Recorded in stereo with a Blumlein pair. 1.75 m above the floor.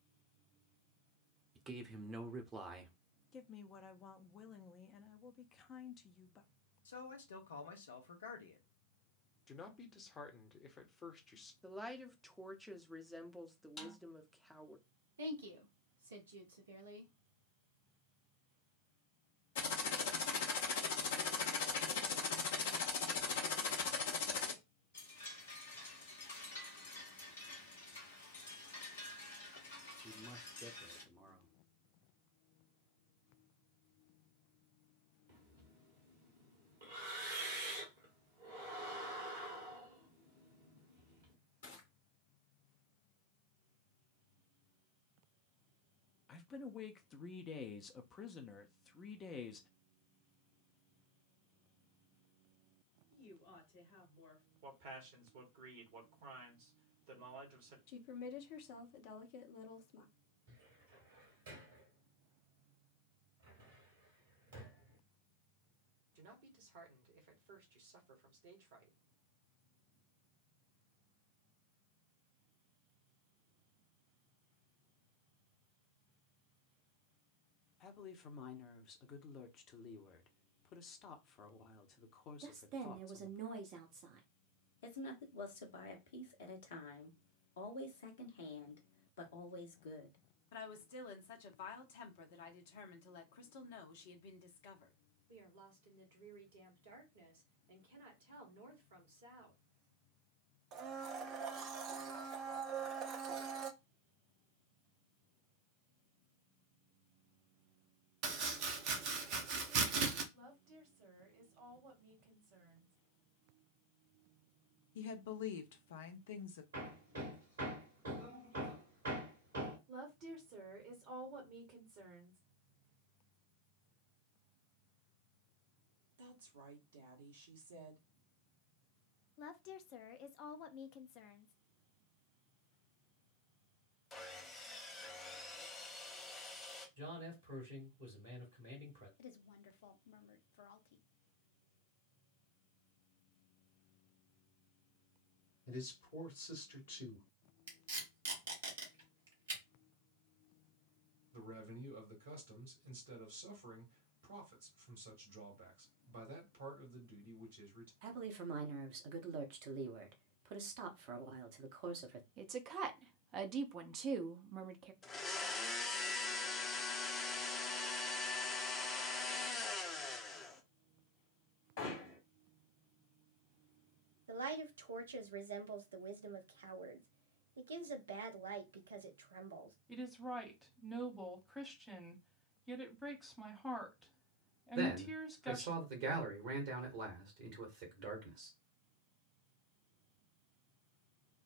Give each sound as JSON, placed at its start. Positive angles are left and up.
{"t": 1.6, "sound": "a man speaking", "azimuth_deg": -20, "distance_m": 0.8}
{"t": 3.3, "sound": "a woman speaking", "azimuth_deg": 30, "distance_m": 0.6}
{"t": 6.8, "sound": "a man speaking", "azimuth_deg": 65, "distance_m": 0.8}
{"t": 9.5, "sound": "a man speaking", "azimuth_deg": 20, "distance_m": 0.8}
{"t": 11.6, "sound": "a woman speaking", "azimuth_deg": 0, "distance_m": 0.7}
{"t": 13.8, "sound": "a snare drum", "azimuth_deg": 20, "distance_m": 1.0}
{"t": 15.2, "sound": "a woman speaking", "azimuth_deg": -70, "distance_m": 0.7}
{"t": 19.6, "sound": "typing on a keyboard", "azimuth_deg": 55, "distance_m": 0.8}
{"t": 24.9, "sound": "a chime", "azimuth_deg": 65, "distance_m": 1.1}
{"t": 30.0, "sound": "a man speaking", "azimuth_deg": -10, "distance_m": 0.8}
{"t": 35.3, "sound": "breathing", "azimuth_deg": -60, "distance_m": 1.4}
{"t": 41.6, "sound": "crushing", "azimuth_deg": 65, "distance_m": 1.5}
{"t": 46.3, "sound": "a man speaking", "azimuth_deg": 25, "distance_m": 0.5}
{"t": 53.1, "sound": "a woman speaking", "azimuth_deg": 60, "distance_m": 1.5}
{"t": 54.6, "sound": "a man speaking", "azimuth_deg": -55, "distance_m": 1.2}
{"t": 57.9, "sound": "a woman speaking", "azimuth_deg": 50, "distance_m": 0.8}
{"t": 60.5, "sound": "a cupboard door", "azimuth_deg": -60, "distance_m": 1.5}
{"t": 66.2, "sound": "a man speaking", "azimuth_deg": -55, "distance_m": 1.2}
{"t": 77.8, "sound": "a woman speaking", "azimuth_deg": 35, "distance_m": 0.8}
{"t": 82.4, "sound": "a woman speaking", "azimuth_deg": -40, "distance_m": 0.7}
{"t": 84.8, "sound": "a woman speaking", "azimuth_deg": 60, "distance_m": 1.0}
{"t": 90.5, "sound": "a woman speaking", "azimuth_deg": 55, "distance_m": 0.9}
{"t": 95.3, "sound": "a woman speaking", "azimuth_deg": -60, "distance_m": 1.4}
{"t": 100.7, "sound": "a blender", "azimuth_deg": -35, "distance_m": 0.6}
{"t": 108.2, "sound": "chopping", "azimuth_deg": -45, "distance_m": 0.8}
{"t": 110.3, "sound": "a woman speaking", "azimuth_deg": -45, "distance_m": 1.3}
{"t": 115.0, "sound": "a woman speaking", "azimuth_deg": 60, "distance_m": 0.6}
{"t": 116.7, "sound": "hammering", "azimuth_deg": -65, "distance_m": 1.7}
{"t": 119.9, "sound": "a woman speaking", "azimuth_deg": -45, "distance_m": 1.1}
{"t": 126.2, "sound": "a woman speaking", "azimuth_deg": -60, "distance_m": 1.0}
{"t": 129.4, "sound": "a woman speaking", "azimuth_deg": 40, "distance_m": 0.6}
{"t": 134.1, "sound": "sawing", "azimuth_deg": 15, "distance_m": 1.0}
{"t": 137.0, "sound": "a man speaking", "azimuth_deg": -65, "distance_m": 1.8}
{"t": 139.2, "sound": "a woman speaking", "azimuth_deg": 60, "distance_m": 0.7}
{"t": 145.7, "sound": "a man speaking", "azimuth_deg": 65, "distance_m": 1.6}
{"t": 147.7, "sound": "tape being pulled", "azimuth_deg": -65, "distance_m": 0.9}
{"t": 151.3, "sound": "a man speaking", "azimuth_deg": -65, "distance_m": 1.7}
{"t": 158.0, "sound": "a woman speaking", "azimuth_deg": -45, "distance_m": 0.8}
{"t": 162.4, "sound": "a woman speaking", "azimuth_deg": -35, "distance_m": 0.6}
{"t": 165.0, "sound": "a blender", "azimuth_deg": 15, "distance_m": 0.7}
{"t": 171.8, "sound": "hammering", "azimuth_deg": 55, "distance_m": 1.6}
{"t": 174.3, "sound": "a woman speaking", "azimuth_deg": -65, "distance_m": 0.6}
{"t": 179.9, "sound": "a woman speaking", "azimuth_deg": 0, "distance_m": 1.0}
{"t": 184.8, "sound": "a man speaking", "azimuth_deg": -50, "distance_m": 1.2}